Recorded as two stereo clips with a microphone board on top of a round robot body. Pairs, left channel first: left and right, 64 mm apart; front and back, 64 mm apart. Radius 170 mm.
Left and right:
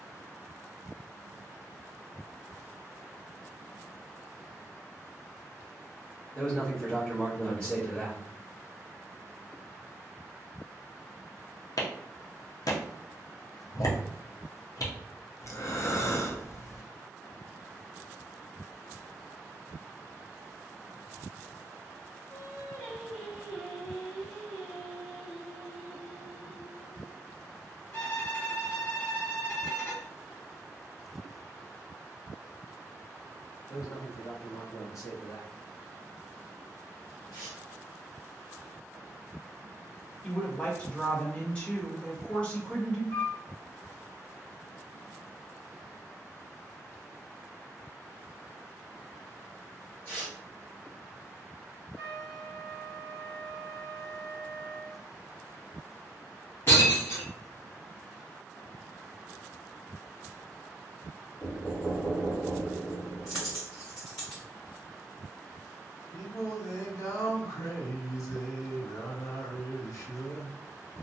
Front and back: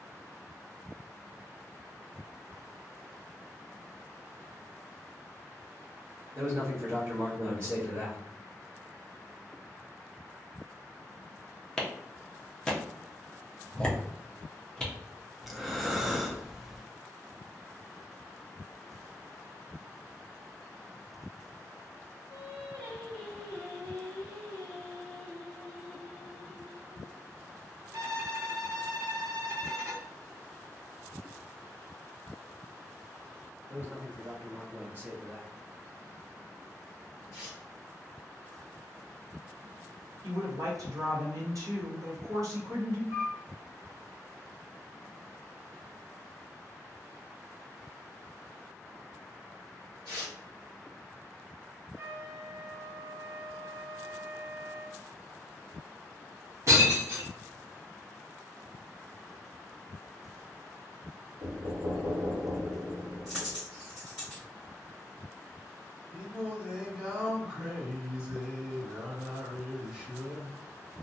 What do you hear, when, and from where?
6.3 s a man speaking: 150° left, 1.3 m
11.8 s a clap: 80° left, 0.6 m
15.4 s breathing: 95° left, 0.6 m
22.3 s singing: 120° left, 0.6 m
27.9 s a violin: 145° left, 0.9 m
33.7 s a man speaking: 125° left, 1.1 m
37.3 s tearing paper: 105° left, 0.6 m
40.2 s a woman speaking: 160° left, 1.2 m
43.1 s a flute: 40° left, 0.8 m
50.0 s tearing paper: 155° left, 0.6 m
52.0 s a trumpet: 150° right, 0.7 m
56.7 s breaking glass: 140° left, 0.8 m
61.4 s knocking: 140° left, 1.1 m
63.2 s a dropped coin: 95° left, 1.4 m
66.1 s singing: 105° left, 1.1 m